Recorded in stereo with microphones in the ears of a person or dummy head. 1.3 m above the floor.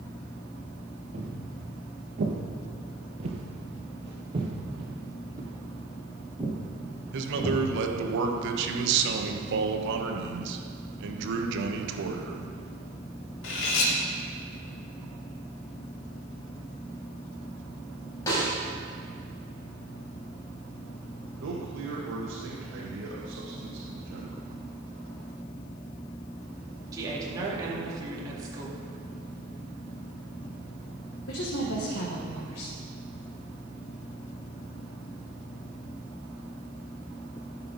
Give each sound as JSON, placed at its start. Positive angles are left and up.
{"t": 1.1, "sound": "footsteps", "side_deg": -40, "distance_m": 1.8}
{"t": 7.1, "sound": "a man speaking", "side_deg": -70, "distance_m": 1.1}
{"t": 13.4, "sound": "cutlery clinking", "side_deg": 70, "distance_m": 1.6}
{"t": 18.3, "sound": "a snare drum", "side_deg": 15, "distance_m": 4.0}
{"t": 21.4, "sound": "a man speaking", "side_deg": -80, "distance_m": 1.3}
{"t": 26.9, "sound": "a woman speaking", "side_deg": -20, "distance_m": 2.0}
{"t": 31.3, "sound": "a woman speaking", "side_deg": 75, "distance_m": 1.4}